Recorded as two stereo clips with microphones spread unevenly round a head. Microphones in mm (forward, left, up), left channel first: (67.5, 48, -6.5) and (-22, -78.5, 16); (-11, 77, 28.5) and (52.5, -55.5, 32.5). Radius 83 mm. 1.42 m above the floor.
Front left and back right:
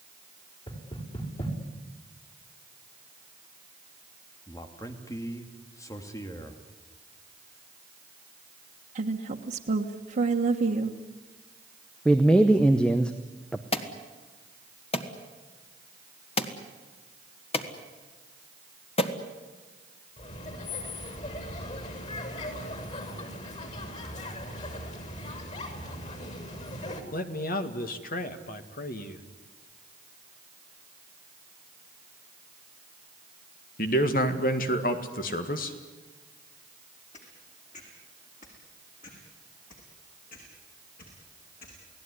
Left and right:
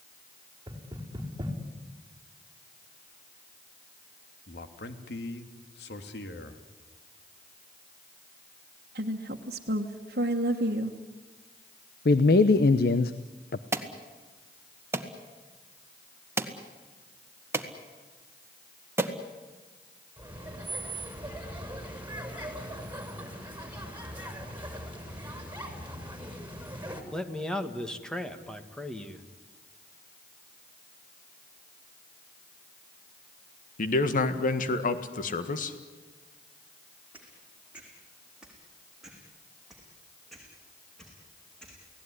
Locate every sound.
0.7 s knocking: 5° left, 4 m
4.5 s a man speaking: 130° left, 2 m
8.9 s a woman speaking: 90° right, 1.4 m
12.1 s a man speaking: 140° left, 0.8 m
13.7 s an alarm: 10° left, 2.0 m
20.2 s laughter: 15° left, 6.5 m
27.1 s a man speaking: 30° left, 1.8 m
33.8 s a man speaking: 90° left, 1.9 m
37.1 s footsteps: 15° left, 5 m; by 41.7 s 30° left, 7.5 m